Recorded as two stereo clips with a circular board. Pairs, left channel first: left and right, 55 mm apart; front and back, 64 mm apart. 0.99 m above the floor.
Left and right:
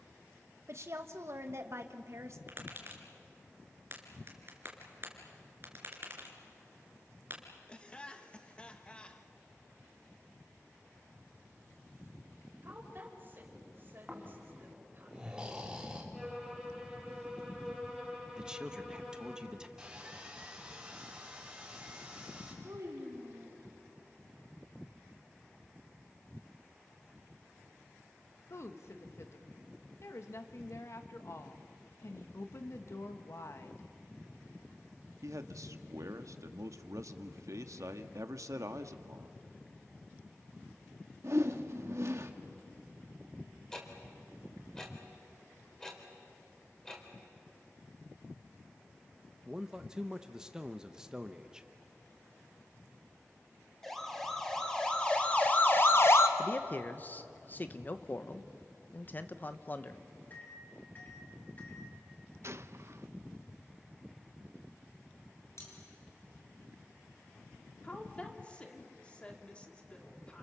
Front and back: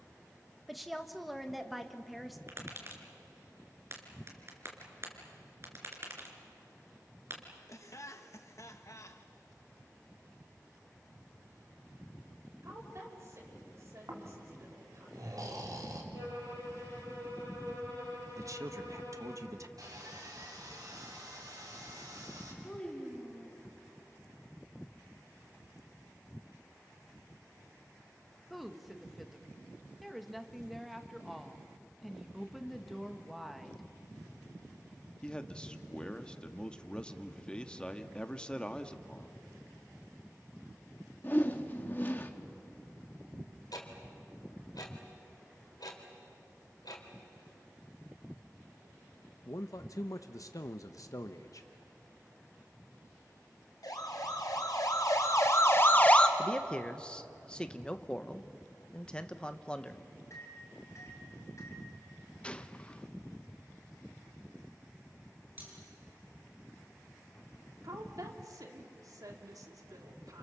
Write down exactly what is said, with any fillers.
But she also learned that by comparison, How offensive, said Missus Little kindly. The children have told you the time. Pooh, said the fiddler. There is nothing there after all. And he opened the door wide. He had the squarest and most resolute face I ever set eyes upon. One thought too much of the stones of the Stone Age. He appears, seeking no quarrel, intent upon plunder. How offensive, said Missus Little kindly.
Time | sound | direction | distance
0.7 | a woman speaking | 95° right | 1.2 m
2.5 | tapping | 135° right | 3 m
7.7 | laughter | 25° left | 1.2 m
12.6 | a woman speaking | 140° right | 5.5 m
14.1 | snoring | 165° right | 3 m
16.1 | a violin | straight behind | 9 m
18.4 | a woman speaking | 165° right | 1.4 m
19.8 | sawing | 165° right | 6 m
22.6 | a child speaking | 80° right | 5 m
28.5 | a woman speaking | 90° left | 1.4 m
35.2 | a man speaking | 75° right | 1.3 m
41.2 | a whoosh | 60° right | 1.4 m
43.7 | ticking | 10° left | 3.5 m
49.5 | a man speaking | 15° right | 0.7 m
53.8 | a siren | 10° left | 4 m
56.4 | a man speaking | 70° left | 0.9 m
60.3 | a microwave | 40° left | 5.5 m
62.4 | a gunshot | 70° right | 0.6 m
65.6 | cutlery clinking | 120° left | 8 m
67.8 | a woman speaking | 160° left | 2 m